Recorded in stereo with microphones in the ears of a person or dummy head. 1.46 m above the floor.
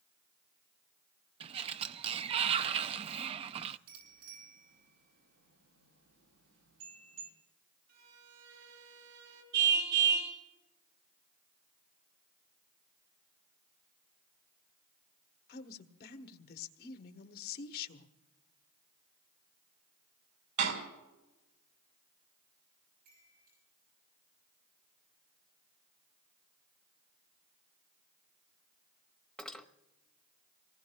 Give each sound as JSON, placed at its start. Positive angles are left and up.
{"t": 1.4, "sound": "a sliding door", "side_deg": -30, "distance_m": 0.5}
{"t": 3.9, "sound": "a bicycle bell", "side_deg": -70, "distance_m": 9.0}
{"t": 7.9, "sound": "a violin", "side_deg": -65, "distance_m": 5.0}
{"t": 9.5, "sound": "a car horn", "side_deg": -65, "distance_m": 9.0}
{"t": 15.5, "sound": "a man speaking", "side_deg": 55, "distance_m": 1.3}
{"t": 20.6, "sound": "a door slam", "side_deg": -85, "distance_m": 4.5}
{"t": 23.1, "sound": "a chime", "side_deg": -55, "distance_m": 6.0}
{"t": 29.4, "sound": "cutlery clinking", "side_deg": 5, "distance_m": 1.1}